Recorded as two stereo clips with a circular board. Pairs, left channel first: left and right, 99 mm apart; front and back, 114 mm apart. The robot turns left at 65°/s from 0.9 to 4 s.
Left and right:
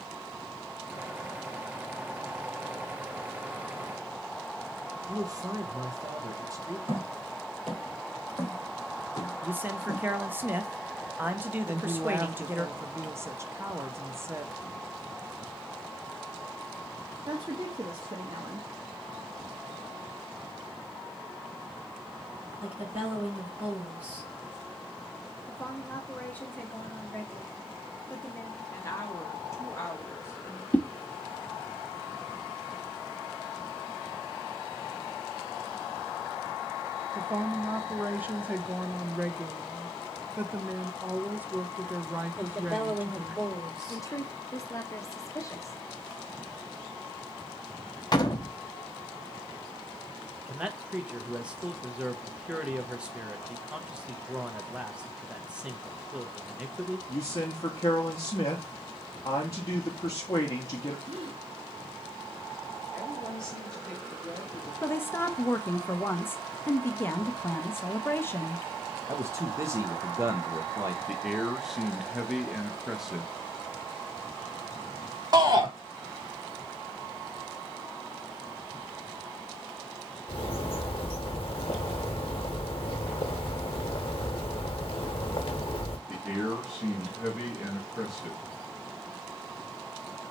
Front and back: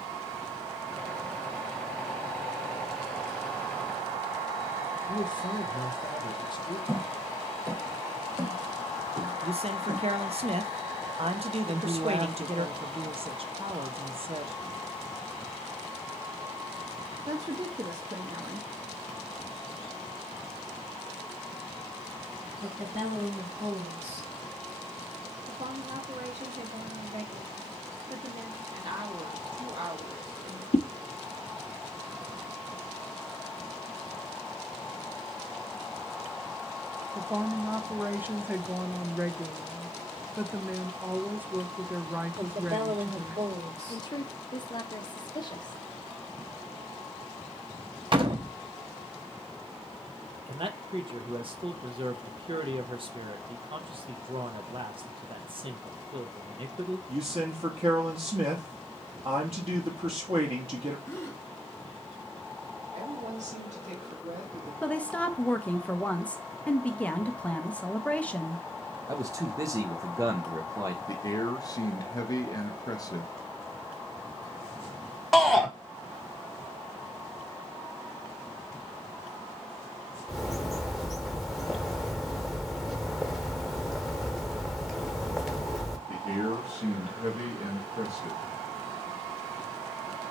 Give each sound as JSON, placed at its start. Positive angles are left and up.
{"t": 5.1, "sound": "a man speaking", "azimuth_deg": -40, "distance_m": 0.9}
{"t": 6.9, "sound": "footsteps", "azimuth_deg": -130, "distance_m": 1.0}
{"t": 9.4, "sound": "a man speaking", "azimuth_deg": -155, "distance_m": 0.6}
{"t": 11.7, "sound": "a woman speaking", "azimuth_deg": -150, "distance_m": 0.5}
{"t": 17.3, "sound": "a woman speaking", "azimuth_deg": -140, "distance_m": 0.9}
{"t": 22.6, "sound": "a woman speaking", "azimuth_deg": -165, "distance_m": 3.0}
{"t": 25.5, "sound": "a woman speaking", "azimuth_deg": 160, "distance_m": 1.4}
{"t": 28.7, "sound": "a woman speaking", "azimuth_deg": 150, "distance_m": 1.3}
{"t": 30.7, "sound": "a whoosh", "azimuth_deg": 15, "distance_m": 0.6}
{"t": 37.1, "sound": "a woman speaking", "azimuth_deg": -130, "distance_m": 0.5}
{"t": 42.4, "sound": "a woman speaking", "azimuth_deg": -175, "distance_m": 3.0}
{"t": 43.9, "sound": "a woman speaking", "azimuth_deg": 40, "distance_m": 0.8}
{"t": 48.1, "sound": "a door slam", "azimuth_deg": 135, "distance_m": 0.6}
{"t": 50.5, "sound": "a man speaking", "azimuth_deg": -165, "distance_m": 0.8}
{"t": 57.1, "sound": "a man speaking", "azimuth_deg": 140, "distance_m": 0.9}
{"t": 61.1, "sound": "a gasp", "azimuth_deg": -70, "distance_m": 0.8}
{"t": 62.9, "sound": "a woman speaking", "azimuth_deg": 170, "distance_m": 1.8}
{"t": 64.8, "sound": "a woman speaking", "azimuth_deg": 60, "distance_m": 0.6}
{"t": 69.1, "sound": "a man speaking", "azimuth_deg": -135, "distance_m": 0.6}
{"t": 71.1, "sound": "a man speaking", "azimuth_deg": -5, "distance_m": 0.7}
{"t": 75.3, "sound": "a shout", "azimuth_deg": -90, "distance_m": 1.1}
{"t": 80.3, "sound": "a bird", "azimuth_deg": 95, "distance_m": 0.9}
{"t": 86.1, "sound": "a man speaking", "azimuth_deg": -175, "distance_m": 2.0}